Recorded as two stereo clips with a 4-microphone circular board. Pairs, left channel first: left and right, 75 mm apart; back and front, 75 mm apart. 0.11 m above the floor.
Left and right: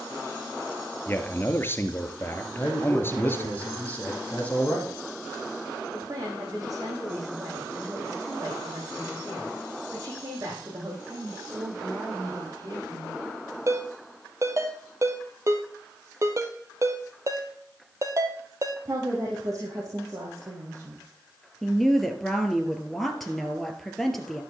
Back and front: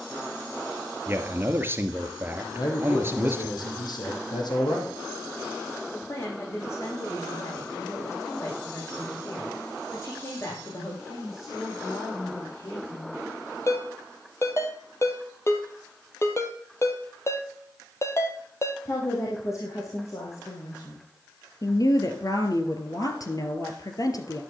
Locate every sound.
1.1 s a man speaking: 45° left, 1.5 m
2.5 s a man speaking: 160° left, 4.5 m
5.9 s a woman speaking: 135° right, 7 m
11.1 s a woman speaking: 130° right, 8 m
13.7 s a ringtone: 135° right, 1.8 m
18.9 s a woman speaking: 135° right, 4 m
21.6 s a woman speaking: 175° left, 2 m